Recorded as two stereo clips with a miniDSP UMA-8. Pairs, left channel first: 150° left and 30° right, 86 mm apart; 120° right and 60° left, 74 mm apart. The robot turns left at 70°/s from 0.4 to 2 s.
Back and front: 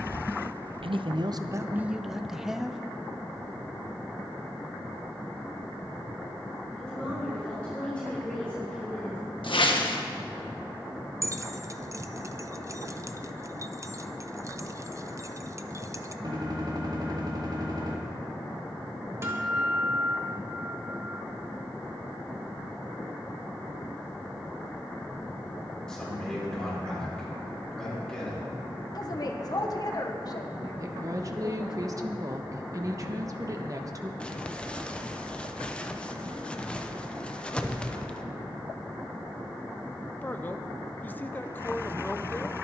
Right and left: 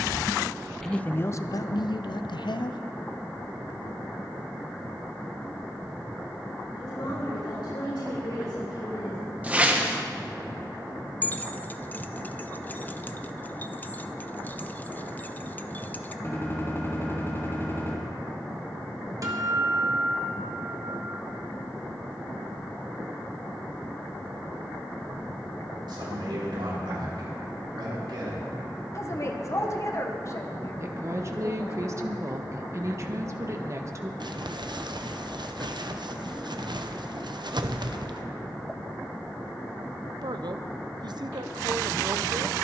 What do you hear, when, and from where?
0.8 s a man speaking: 35° right, 0.7 m; by 2.8 s 115° right, 0.7 m
6.8 s a woman speaking: 125° right, 6 m
9.4 s a whoosh: 130° left, 1.4 m
11.2 s keys jangling: 65° right, 0.6 m
16.2 s a gunshot: 60° right, 3 m
19.2 s a guitar: 25° left, 1.7 m
25.9 s a man speaking: 70° left, 5 m
28.9 s a woman speaking: 165° right, 1.4 m
30.8 s a woman speaking: 15° left, 1.3 m
34.2 s crumpling: 70° left, 0.8 m
40.2 s a man speaking: 80° left, 0.7 m